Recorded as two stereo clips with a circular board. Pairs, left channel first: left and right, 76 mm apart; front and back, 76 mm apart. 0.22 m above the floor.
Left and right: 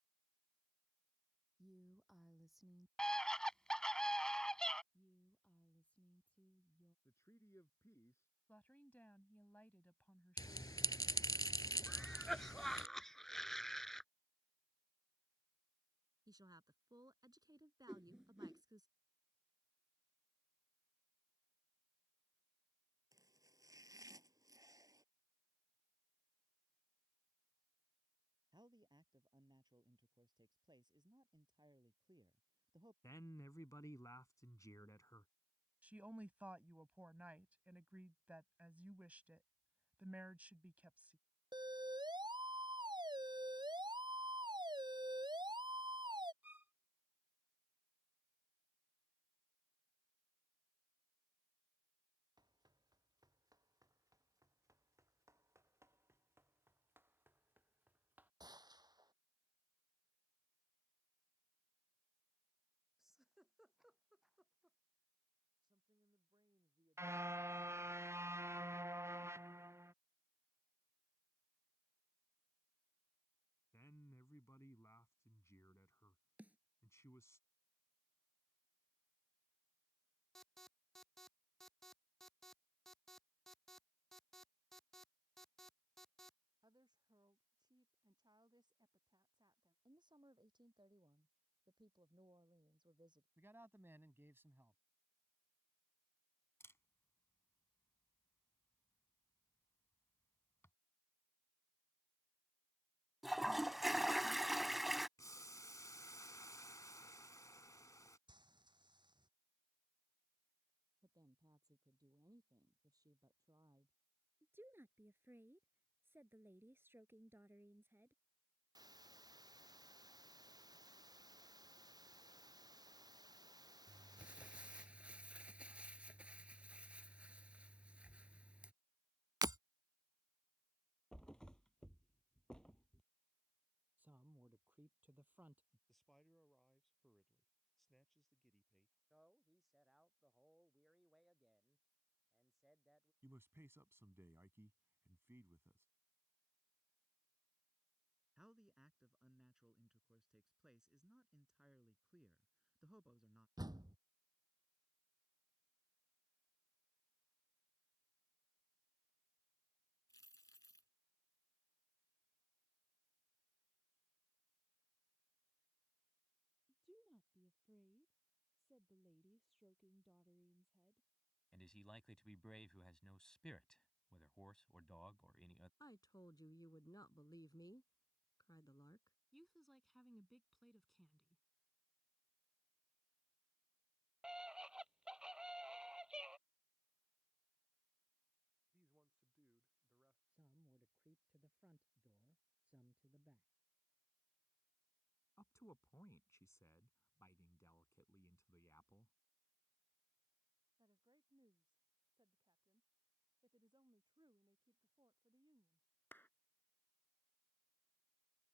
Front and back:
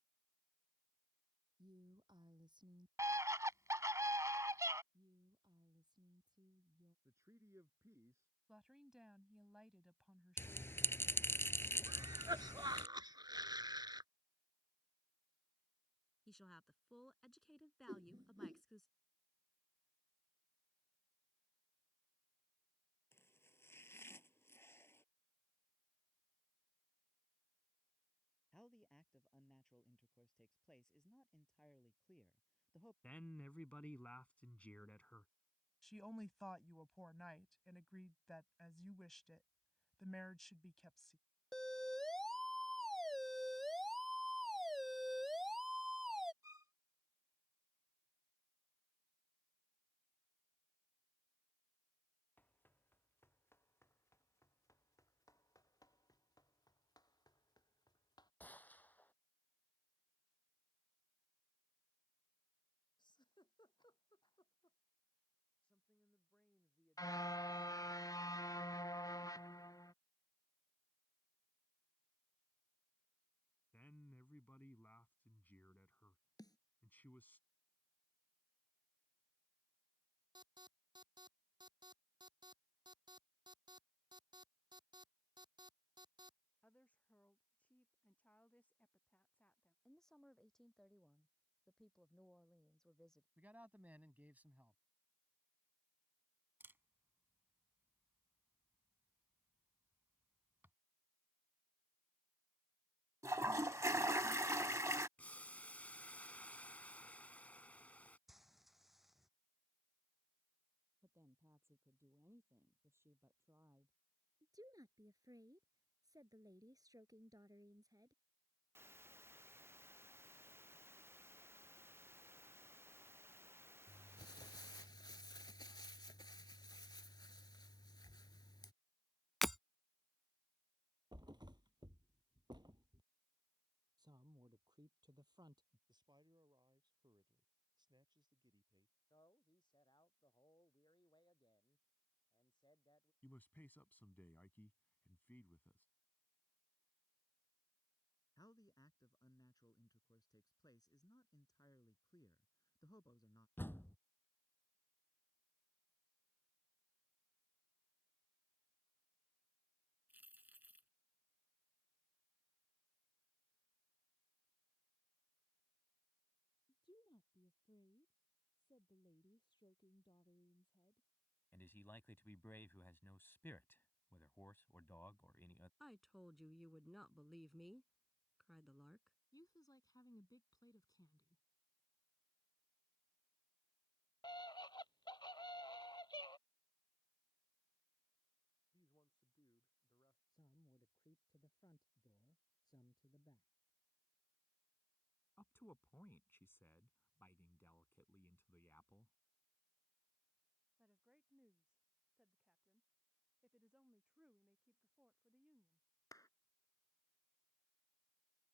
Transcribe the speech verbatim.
You are listening. You are listening to your... The Treaty of Peace. Fluttering down, he alighted upon her shoulder. He shall have the full educative value of my exclusive... How the act of unnatural intercourse takes place is not entirely clear. The hope... Then everybody laughed and jeered at her. She only thought you a poor knight, and agreed that, as you wished it, the marriage should be kept secret. Something in the brains via... Then everybody laughed and jeered at her, and she was... Others hurled cheap and childish epithets at them. In the summer of eighteen thirty-one, the people of New Orleans were visited. We got out the men and gave some help. But then Patsy could do anything if she but tried. Do not be afraid, said the lady, stroking Daughtarine's head. Some were to creep to the front. The spider arrives hurriedly, snatches the giddy pate. So he set out the whole weary way again, and said that... You must pace up some day, Ikey, and feed with us. How the act of unnatural intercourse takes place is not entirely clear. The hobos are not... Do not be afraid, said the lady, stroking Daughtarine's head. And is he likely to be brave who has no spirit, whether horse or dog or any other? I told you you would not believe me, cried the lark. Youth is like having a big plate of candy. These once subdued, the rest... Some were to creep to the front door, some to the back. Up to a point, she said, biting delicately into the apple. That is great news, said the captain. If it is only true, we may keep the fort for the Union.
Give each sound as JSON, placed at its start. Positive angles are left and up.
{"t": 1.6, "sound": "a woman speaking", "azimuth_deg": 180}
{"t": 3.0, "sound": "a scream", "azimuth_deg": 165}
{"t": 4.9, "sound": "a woman speaking", "azimuth_deg": 160}
{"t": 7.0, "sound": "a man speaking", "azimuth_deg": 135}
{"t": 8.5, "sound": "a woman speaking", "azimuth_deg": 110}
{"t": 10.4, "sound": "a bell", "azimuth_deg": 60}
{"t": 11.9, "sound": "a cough", "azimuth_deg": 175}
{"t": 16.3, "sound": "a woman speaking", "azimuth_deg": -85}
{"t": 17.9, "sound": "a whoosh", "azimuth_deg": -170}
{"t": 23.1, "sound": "chopping", "azimuth_deg": -55}
{"t": 28.5, "sound": "a man speaking", "azimuth_deg": -80}
{"t": 33.0, "sound": "a man speaking", "azimuth_deg": 70}
{"t": 35.8, "sound": "a woman speaking", "azimuth_deg": -80}
{"t": 41.5, "sound": "a siren", "azimuth_deg": -80}
{"t": 46.4, "sound": "a violin", "azimuth_deg": -150}
{"t": 52.4, "sound": "running footsteps", "azimuth_deg": -65}
{"t": 58.4, "sound": "a gunshot", "azimuth_deg": -65}
{"t": 63.0, "sound": "a giggle", "azimuth_deg": -5}
{"t": 65.6, "sound": "a woman speaking", "azimuth_deg": -75}
{"t": 67.0, "sound": "a car horn", "azimuth_deg": -35}
{"t": 73.7, "sound": "a man speaking", "azimuth_deg": 60}
{"t": 76.4, "sound": "a snare drum", "azimuth_deg": -20}
{"t": 80.3, "sound": "an alarm", "azimuth_deg": 175}
{"t": 86.6, "sound": "a woman speaking", "azimuth_deg": -70}
{"t": 89.8, "sound": "a woman speaking", "azimuth_deg": -80}
{"t": 93.4, "sound": "a man speaking", "azimuth_deg": -125}
{"t": 96.6, "sound": "a camera shutter", "azimuth_deg": 130}
{"t": 103.2, "sound": "a toilet flushing", "azimuth_deg": -175}
{"t": 105.2, "sound": "boiling", "azimuth_deg": 65}
{"t": 108.3, "sound": "frying", "azimuth_deg": -90}
{"t": 111.0, "sound": "a woman speaking", "azimuth_deg": -125}
{"t": 114.4, "sound": "a woman speaking", "azimuth_deg": -150}
{"t": 118.8, "sound": "a hiss", "azimuth_deg": -120}
{"t": 123.9, "sound": "crumpling", "azimuth_deg": -15}
{"t": 129.4, "sound": "breaking glass", "azimuth_deg": -85}
{"t": 131.1, "sound": "a thud", "azimuth_deg": 170}
{"t": 134.0, "sound": "a man speaking", "azimuth_deg": -160}
{"t": 135.9, "sound": "a man speaking", "azimuth_deg": 175}
{"t": 139.1, "sound": "a man speaking", "azimuth_deg": 0}
{"t": 143.2, "sound": "a man speaking", "azimuth_deg": -55}
{"t": 148.4, "sound": "a man speaking", "azimuth_deg": -10}
{"t": 153.6, "sound": "a door slam", "azimuth_deg": -60}
{"t": 160.1, "sound": "keys jangling", "azimuth_deg": 120}
{"t": 166.7, "sound": "a woman speaking", "azimuth_deg": 0}
{"t": 171.5, "sound": "a man speaking", "azimuth_deg": 15}
{"t": 175.8, "sound": "a woman speaking", "azimuth_deg": 90}
{"t": 179.3, "sound": "a woman speaking", "azimuth_deg": 0}
{"t": 184.2, "sound": "a scream", "azimuth_deg": -10}
{"t": 188.7, "sound": "a man speaking", "azimuth_deg": -15}
{"t": 190.3, "sound": "a man speaking", "azimuth_deg": -20}
{"t": 195.4, "sound": "a man speaking", "azimuth_deg": 55}
{"t": 200.8, "sound": "a woman speaking", "azimuth_deg": -100}
{"t": 206.1, "sound": "a clap", "azimuth_deg": 30}